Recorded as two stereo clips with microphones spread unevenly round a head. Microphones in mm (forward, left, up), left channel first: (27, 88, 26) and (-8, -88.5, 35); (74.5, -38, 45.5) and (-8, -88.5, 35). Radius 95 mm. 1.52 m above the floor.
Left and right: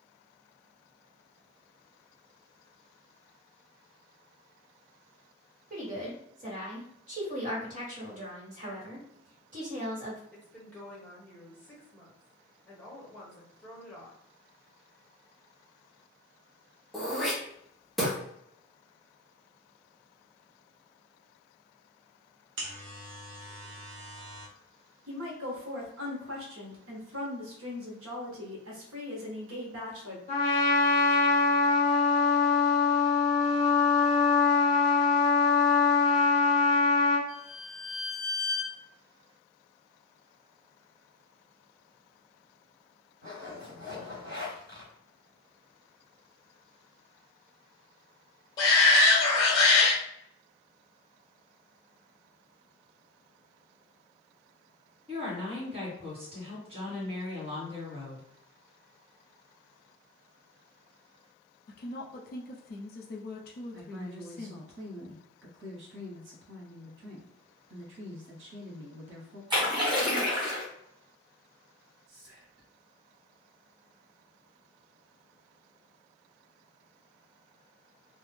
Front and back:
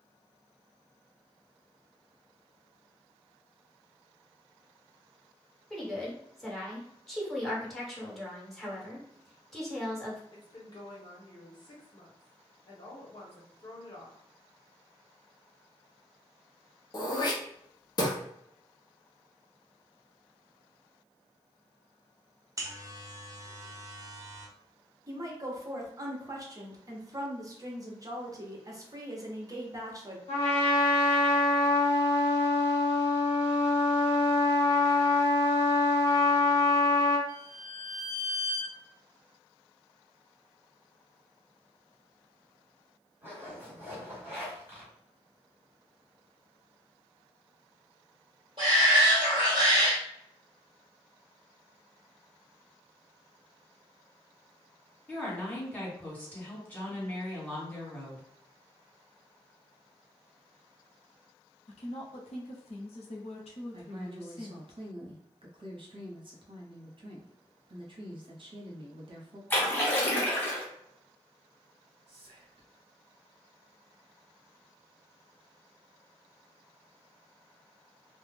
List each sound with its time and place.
5.7 s a woman speaking: 55° right, 1.4 m
10.3 s a woman speaking: 5° right, 1.1 m
16.9 s throat clearing: 10° right, 0.7 m
22.6 s a buzzer: 95° right, 0.7 m
25.1 s a woman speaking: 95° right, 1.0 m
30.3 s a trumpet: 30° left, 1.1 m
37.3 s a violin: 15° left, 1.7 m
43.2 s a zipper: 80° right, 1.7 m
48.6 s a shout: 145° left, 0.6 m
55.1 s a woman speaking: 45° right, 1.5 m
61.7 s a woman speaking: 45° left, 0.8 m
63.7 s a woman speaking: 120° right, 1.0 m
69.5 s a splash: 35° right, 1.1 m
72.1 s whispering: 120° right, 0.9 m